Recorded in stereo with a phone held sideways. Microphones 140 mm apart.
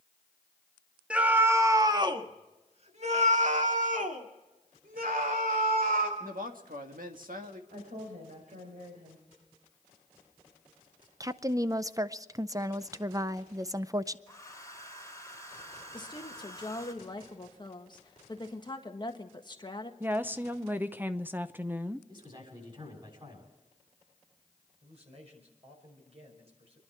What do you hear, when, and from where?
1.1 s a scream: 10° right (ahead or behind), 1.4 m; by 6.1 s 80° right, 3 m
6.2 s a man speaking: 75° right (ahead or behind), 1.8 m
7.7 s a woman speaking: 75° right (ahead or behind), 4 m
11.2 s a woman speaking: 25° right (ahead or behind), 0.5 m
14.3 s a hair dryer: 20° left (ahead or behind), 3 m
15.9 s a woman speaking: 30° left (ahead or behind), 1.5 m
20.0 s a woman speaking: 15° right (ahead or behind), 0.7 m
22.1 s a man speaking: 35° right (ahead or behind), 6 m
24.8 s a man speaking: 45° right (ahead or behind), 5.5 m